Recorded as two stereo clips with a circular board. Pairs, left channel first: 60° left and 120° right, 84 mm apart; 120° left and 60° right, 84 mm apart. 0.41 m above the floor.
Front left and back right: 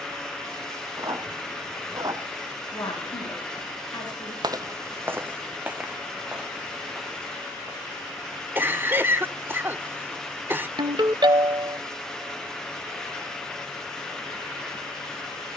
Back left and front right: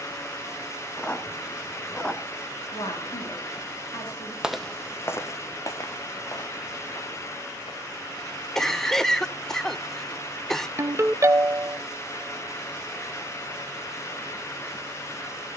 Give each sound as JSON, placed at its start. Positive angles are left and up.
{"t": 1.0, "sound": "a squeak", "azimuth_deg": -165, "distance_m": 1.1}
{"t": 2.7, "sound": "a woman speaking", "azimuth_deg": 100, "distance_m": 5.5}
{"t": 4.4, "sound": "footsteps", "azimuth_deg": -140, "distance_m": 0.6}
{"t": 8.6, "sound": "a cough", "azimuth_deg": -160, "distance_m": 0.9}
{"t": 10.8, "sound": "a ringtone", "azimuth_deg": -110, "distance_m": 0.9}